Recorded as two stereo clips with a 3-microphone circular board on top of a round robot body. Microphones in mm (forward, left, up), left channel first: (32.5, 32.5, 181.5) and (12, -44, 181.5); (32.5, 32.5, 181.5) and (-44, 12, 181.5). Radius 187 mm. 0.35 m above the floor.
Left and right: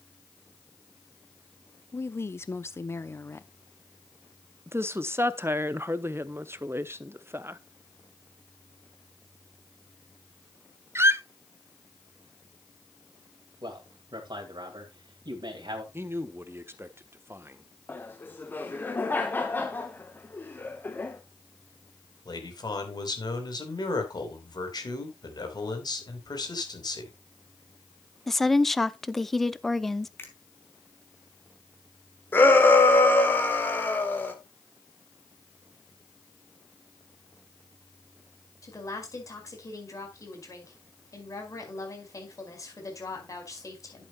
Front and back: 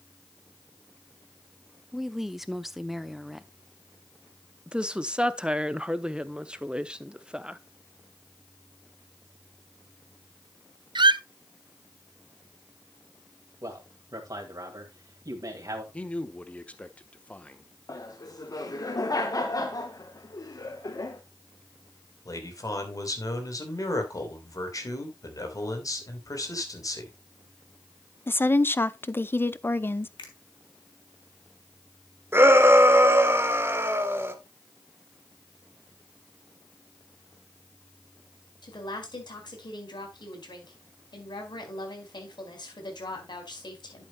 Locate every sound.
1.9 s a woman speaking: 110° left, 1.0 m
4.7 s a woman speaking: 100° right, 1.0 m
10.9 s a squeak: 160° right, 0.6 m
13.6 s a man speaking: 130° right, 2.5 m
15.9 s a man speaking: 55° right, 1.4 m
17.9 s laughter: 20° left, 1.5 m
22.2 s a man speaking: 50° left, 3.5 m
28.3 s a woman speaking: 10° right, 0.9 m
30.2 s a finger snap: 15° left, 3 m
32.3 s a shout: 135° left, 3 m
38.6 s a woman speaking: 30° left, 5 m